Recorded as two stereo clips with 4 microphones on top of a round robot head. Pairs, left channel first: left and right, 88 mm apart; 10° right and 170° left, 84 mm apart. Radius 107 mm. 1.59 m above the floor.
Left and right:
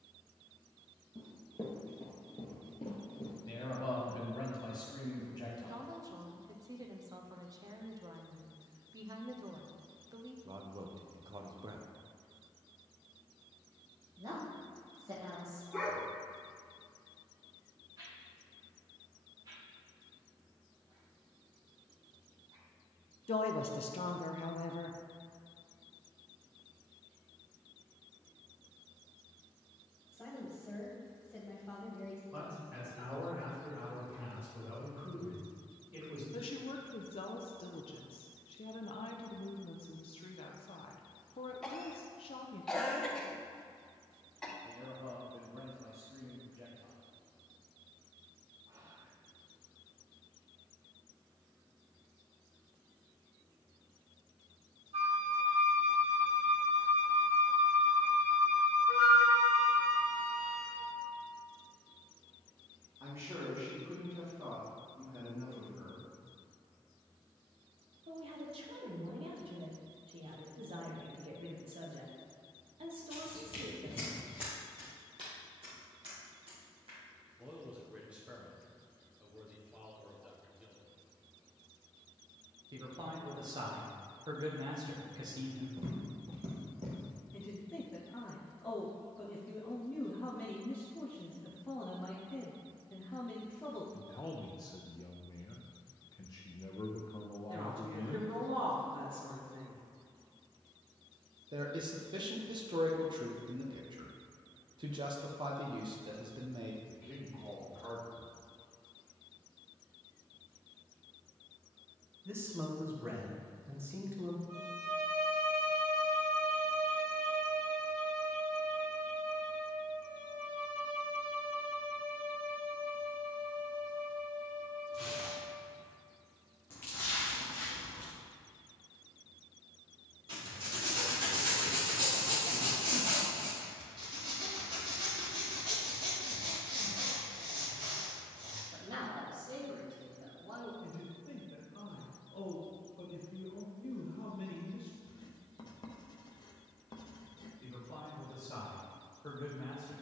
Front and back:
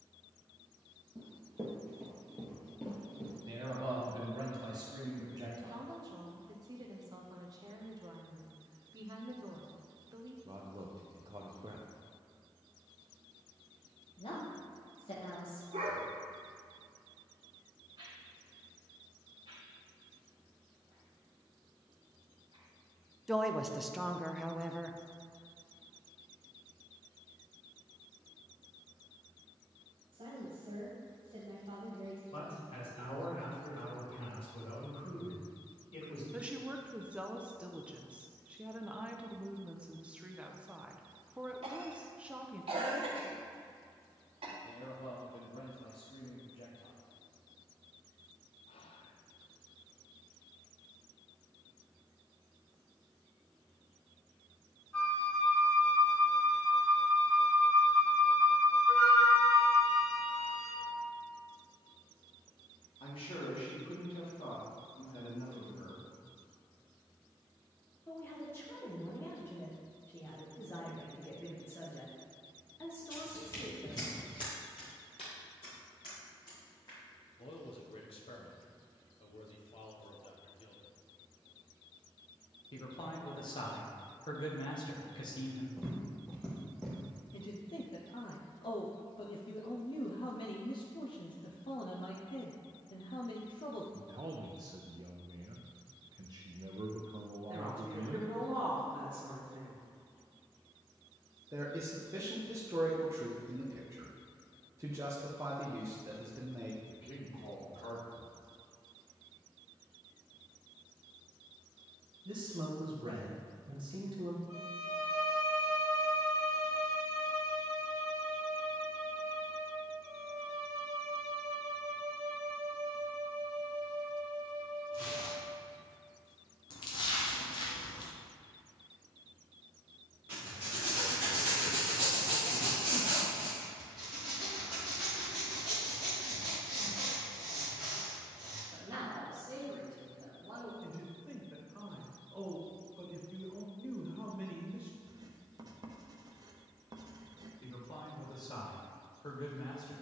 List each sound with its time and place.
1.1 s running footsteps: 175° left, 1.6 m; by 3.4 s 65° left, 2.0 m
3.5 s a man speaking: 135° left, 1.5 m
5.7 s a woman speaking: 140° right, 0.9 m
10.4 s a man speaking: 130° right, 0.6 m
14.2 s a woman speaking: 35° right, 1.9 m
15.7 s a dog barking: 175° right, 2 m
18.0 s a whoosh: 130° right, 1.9 m
23.3 s a woman speaking: 85° left, 0.6 m
30.1 s a woman speaking: 160° left, 1.8 m
32.3 s a man speaking: 20° right, 2.5 m
36.3 s a woman speaking: 100° left, 0.6 m
41.6 s a cough: 175° left, 1.5 m
44.6 s a man speaking: 25° right, 0.8 m
48.7 s whispering: 25° right, 0.5 m
54.9 s a flute: 85° right, 1.6 m
58.9 s a flute: 90° right, 1.4 m
63.0 s a man speaking: 25° right, 2 m
68.1 s a woman speaking: 75° right, 1.3 m
73.1 s footsteps: 55° left, 2 m; by 77.0 s 65° right, 4 m
77.4 s a man speaking: 10° right, 1.1 m
82.7 s a man speaking: 45° right, 1.2 m
85.8 s tapping: 95° right, 1.3 m
87.3 s a man speaking: 15° left, 0.8 m
93.9 s a man speaking: 140° left, 0.7 m
97.5 s a woman speaking: 115° right, 1.8 m
101.5 s a man speaking: 120° right, 0.8 m
106.9 s a man speaking: 20° right, 1.7 m
112.2 s a man speaking: 155° right, 1.3 m
114.5 s a violin: 120° right, 2.5 m
120.0 s a violin: 160° right, 0.7 m
124.9 s tearing paper: straight ahead, 1.3 m
126.7 s a splash: 15° left, 0.8 m
130.3 s a zipper: 115° right, 3 m
133.6 s a zipper: 105° right, 1.3 m
138.7 s a man speaking: 125° right, 2 m
140.8 s a man speaking: 90° left, 1.4 m
145.1 s writing: 130° left, 0.8 m
147.6 s a man speaking: 30° left, 1.7 m